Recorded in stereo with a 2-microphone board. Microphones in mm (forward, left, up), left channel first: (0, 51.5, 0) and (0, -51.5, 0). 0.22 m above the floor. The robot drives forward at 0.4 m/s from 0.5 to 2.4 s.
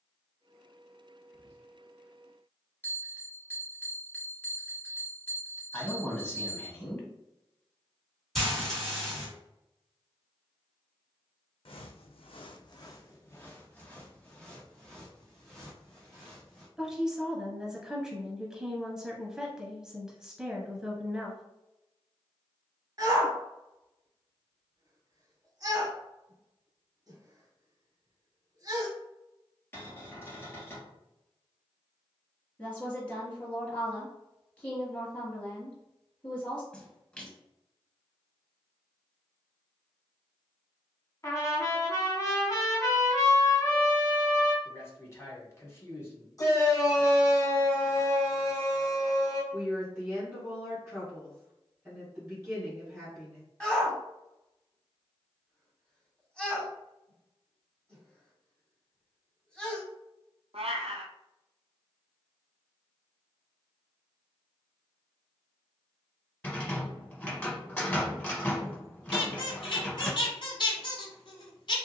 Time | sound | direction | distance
1.3 | whispering | 25° left (ahead or behind) | 1.6 m
2.8 | a bell | 15° left (ahead or behind) | 1.5 m
5.7 | a man speaking | 25° left (ahead or behind) | 1.5 m
8.3 | frying | 5° left (ahead or behind) | 1.6 m
11.7 | footsteps | 60° left (ahead or behind) | 0.6 m
16.8 | a woman speaking | 5° right (ahead or behind) | 1.0 m
23.0 | a shout | 40° right (ahead or behind) | 1.2 m
29.7 | a cupboard door | 20° left (ahead or behind) | 1.9 m
32.6 | a woman speaking | 20° left (ahead or behind) | 1.6 m
36.7 | a splash | 15° left (ahead or behind) | 1.1 m
41.2 | a trumpet | 30° left (ahead or behind) | 0.8 m
44.6 | a man speaking | 25° left (ahead or behind) | 1.2 m
46.4 | a shout | 40° left (ahead or behind) | 1.1 m
49.5 | a woman speaking | 5° right (ahead or behind) | 1.8 m
53.6 | a shout | 5° left (ahead or behind) | 1.1 m
60.5 | a cat meowing | 80° right | 0.7 m
66.4 | a rattle | 20° left (ahead or behind) | 0.8 m
69.1 | a squeak | 50° left (ahead or behind) | 0.8 m